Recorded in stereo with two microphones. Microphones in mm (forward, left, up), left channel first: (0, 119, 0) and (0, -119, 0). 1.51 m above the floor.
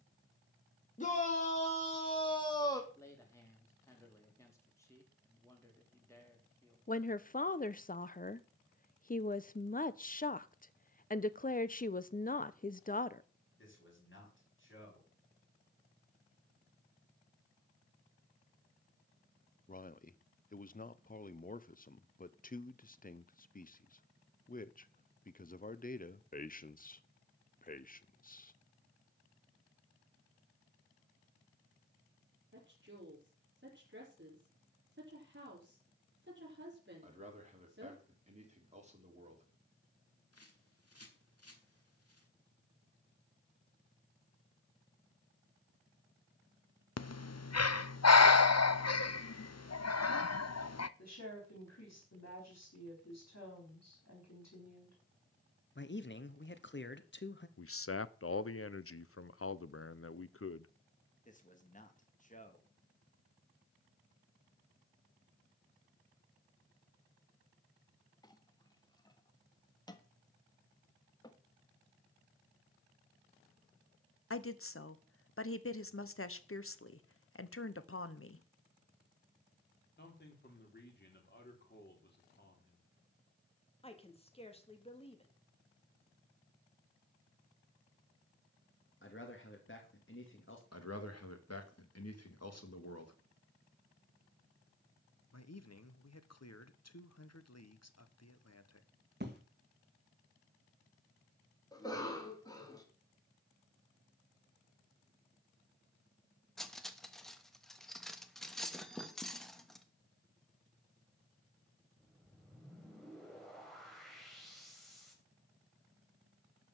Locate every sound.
1.0 s a shout: 30° left (ahead or behind), 2 m; by 2.8 s 15° left (ahead or behind), 1.3 m
2.9 s a man speaking: 10° left (ahead or behind), 3.5 m
6.9 s a woman speaking: 35° left (ahead or behind), 0.6 m
13.6 s a man speaking: 50° left (ahead or behind), 6.5 m
19.7 s a man speaking: 35° left (ahead or behind), 0.6 m
26.3 s a man speaking: 35° left (ahead or behind), 0.7 m
32.5 s a woman speaking: 50° right (ahead or behind), 4.5 m
37.0 s a man speaking: 25° right (ahead or behind), 4 m
40.3 s a bird: 65° left (ahead or behind), 2.5 m
47.0 s breathing: 80° left, 0.6 m
51.0 s a woman speaking: 75° left (ahead or behind), 4.5 m
55.8 s a man speaking: 45° left (ahead or behind), 1.0 m
57.6 s a man speaking: 60° left (ahead or behind), 0.6 m
61.2 s a man speaking: 30° left (ahead or behind), 1.9 m
68.2 s a clink: 15° left (ahead or behind), 1.1 m
74.3 s a woman speaking: 60° left (ahead or behind), 1.0 m
80.0 s a man speaking: 40° left (ahead or behind), 3.5 m
83.8 s a woman speaking: 25° left (ahead or behind), 2 m
89.0 s a man speaking: 50° left (ahead or behind), 2 m
90.7 s a man speaking: 75° left (ahead or behind), 2 m
95.3 s a man speaking: 80° left, 1.1 m
99.2 s an explosion: 40° right (ahead or behind), 2 m
101.7 s a cough: 15° left (ahead or behind), 3 m
106.6 s cutlery clinking: centre (ahead or behind), 1.2 m
112.0 s a whoosh: centre (ahead or behind), 3.5 m